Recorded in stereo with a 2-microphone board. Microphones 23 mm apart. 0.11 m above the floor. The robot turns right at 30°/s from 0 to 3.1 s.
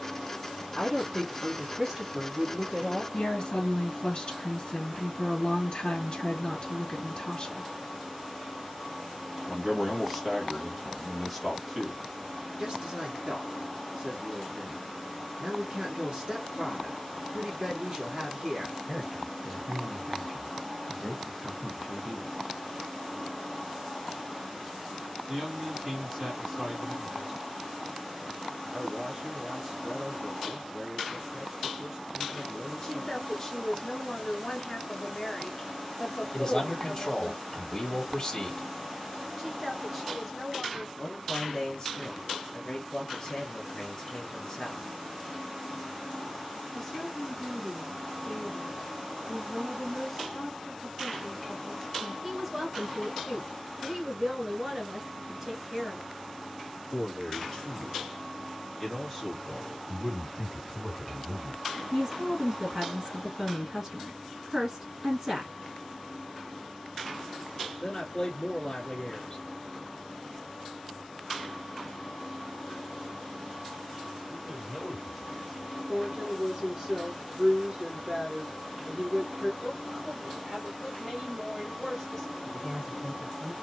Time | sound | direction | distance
0.8 | a woman speaking | 170° left | 1.5 m
3.1 | a woman speaking | 40° left (ahead or behind) | 1.5 m
9.5 | a man speaking | 10° right (ahead or behind) | 1.9 m
12.6 | a man speaking | 35° right (ahead or behind) | 1.5 m
18.9 | a man speaking | 10° right (ahead or behind) | 1.2 m
25.3 | a man speaking | 30° right (ahead or behind) | 2.5 m
28.7 | a man speaking | 20° right (ahead or behind) | 1.2 m
32.8 | a woman speaking | 20° left (ahead or behind) | 1.2 m
36.3 | a man speaking | 25° left (ahead or behind) | 2.5 m
39.4 | a woman speaking | 15° right (ahead or behind) | 1.1 m
41.0 | a man speaking | 30° left (ahead or behind) | 1.4 m
46.7 | a woman speaking | 15° left (ahead or behind) | 1.1 m
52.2 | a woman speaking | 20° right (ahead or behind) | 1.2 m
56.9 | a man speaking | 5° left (ahead or behind) | 1.4 m
59.9 | a man speaking | 20° right (ahead or behind) | 2.5 m
61.9 | a woman speaking | 25° right (ahead or behind) | 1.6 m
67.8 | a man speaking | 20° left (ahead or behind) | 1.2 m
74.3 | a man speaking | 20° right (ahead or behind) | 2.5 m
75.9 | a woman speaking | 25° right (ahead or behind) | 2 m
79.6 | a woman speaking | 5° right (ahead or behind) | 2 m
82.5 | a man speaking | 5° right (ahead or behind) | 1.2 m